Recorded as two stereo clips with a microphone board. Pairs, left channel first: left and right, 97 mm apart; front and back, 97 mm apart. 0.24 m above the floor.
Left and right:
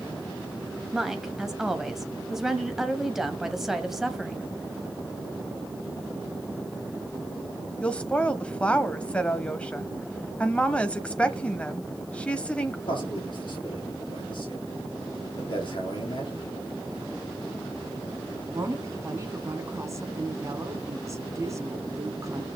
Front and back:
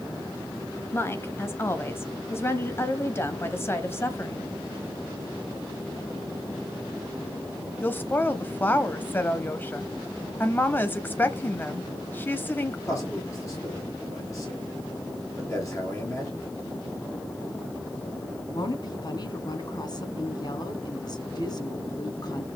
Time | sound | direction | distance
0.9 | a woman speaking | 10° right | 1.3 m
7.8 | a woman speaking | 30° left | 1.1 m
12.9 | a man speaking | 55° left | 5.5 m
18.5 | a woman speaking | 35° right | 1.9 m